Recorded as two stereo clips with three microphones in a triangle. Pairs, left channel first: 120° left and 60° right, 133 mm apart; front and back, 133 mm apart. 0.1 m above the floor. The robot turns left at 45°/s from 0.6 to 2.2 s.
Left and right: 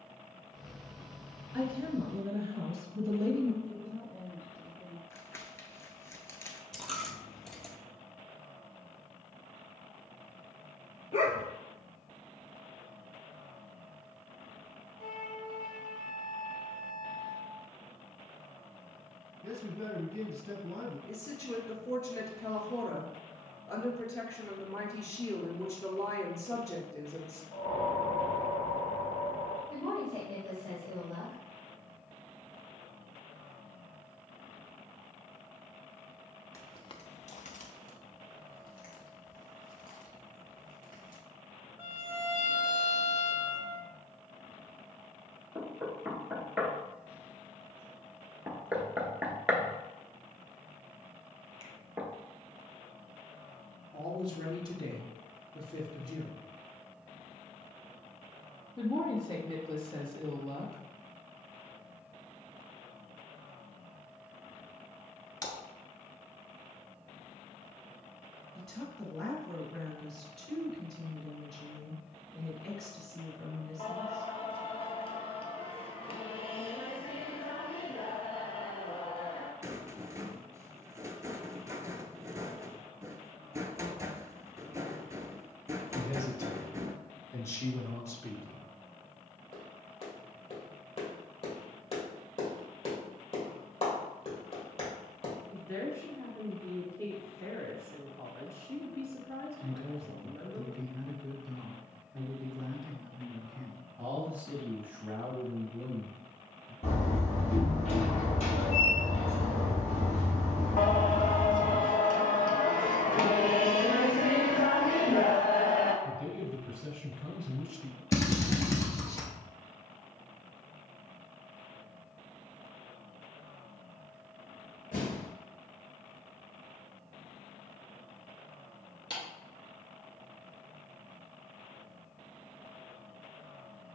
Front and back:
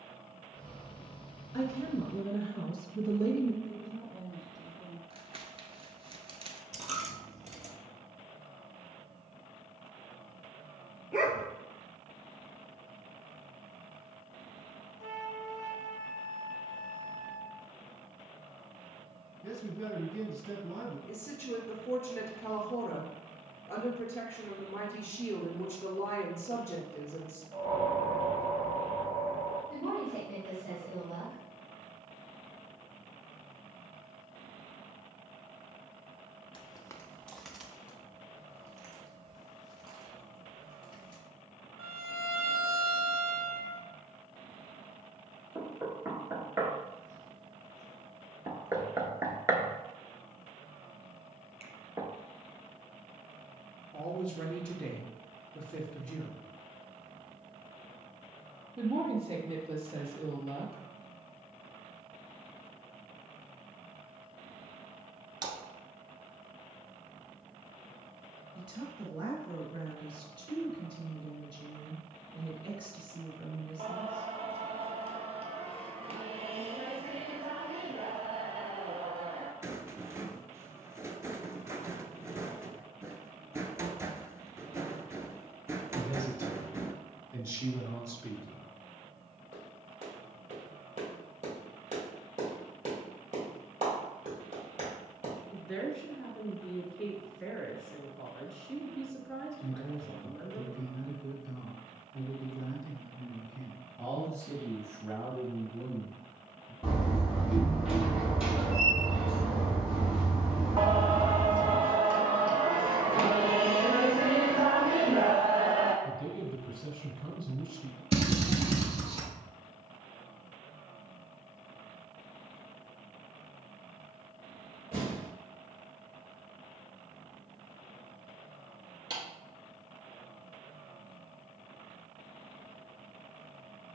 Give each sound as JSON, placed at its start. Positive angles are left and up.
{"t": 1.5, "sound": "a woman speaking", "azimuth_deg": -5, "distance_m": 1.1}
{"t": 3.6, "sound": "a woman speaking", "azimuth_deg": 170, "distance_m": 1.7}
{"t": 5.1, "sound": "crumpling", "azimuth_deg": 180, "distance_m": 0.7}
{"t": 6.7, "sound": "a dropped coin", "azimuth_deg": -155, "distance_m": 0.8}
{"t": 11.1, "sound": "a dog barking", "azimuth_deg": 95, "distance_m": 0.8}
{"t": 15.0, "sound": "a flute", "azimuth_deg": -175, "distance_m": 1.4}
{"t": 19.4, "sound": "a man speaking", "azimuth_deg": -120, "distance_m": 1.7}
{"t": 21.1, "sound": "a woman speaking", "azimuth_deg": 60, "distance_m": 1.4}
{"t": 27.5, "sound": "a whoosh", "azimuth_deg": 115, "distance_m": 2.5}
{"t": 29.7, "sound": "a woman speaking", "azimuth_deg": 90, "distance_m": 2.5}
{"t": 36.5, "sound": "footsteps", "azimuth_deg": 50, "distance_m": 0.8}
{"t": 41.8, "sound": "a violin", "azimuth_deg": -135, "distance_m": 1.1}
{"t": 45.5, "sound": "knocking", "azimuth_deg": -135, "distance_m": 0.9}
{"t": 51.6, "sound": "a finger snap", "azimuth_deg": -110, "distance_m": 1.5}
{"t": 53.9, "sound": "a man speaking", "azimuth_deg": 75, "distance_m": 1.7}
{"t": 58.8, "sound": "a woman speaking", "azimuth_deg": 155, "distance_m": 1.7}
{"t": 65.4, "sound": "a splash", "azimuth_deg": 160, "distance_m": 0.9}
{"t": 68.5, "sound": "a woman speaking", "azimuth_deg": -155, "distance_m": 2.0}
{"t": 73.8, "sound": "singing", "azimuth_deg": 155, "distance_m": 0.7}
{"t": 79.6, "sound": "a rattle", "azimuth_deg": -120, "distance_m": 0.6}
{"t": 85.9, "sound": "a man speaking", "azimuth_deg": 155, "distance_m": 1.1}
{"t": 89.5, "sound": "a clap", "azimuth_deg": 155, "distance_m": 2.5}
{"t": 95.5, "sound": "a woman speaking", "azimuth_deg": 80, "distance_m": 1.5}
{"t": 99.6, "sound": "a man speaking", "azimuth_deg": -150, "distance_m": 1.3}
{"t": 104.0, "sound": "a man speaking", "azimuth_deg": -130, "distance_m": 1.9}
{"t": 106.8, "sound": "a door slam", "azimuth_deg": 95, "distance_m": 2.0}
{"t": 110.8, "sound": "singing", "azimuth_deg": 130, "distance_m": 1.0}
{"t": 116.0, "sound": "a man speaking", "azimuth_deg": -140, "distance_m": 1.6}
{"t": 118.1, "sound": "a drill", "azimuth_deg": 180, "distance_m": 1.2}
{"t": 124.9, "sound": "an explosion", "azimuth_deg": 135, "distance_m": 2.0}
{"t": 129.1, "sound": "a clap", "azimuth_deg": 150, "distance_m": 1.7}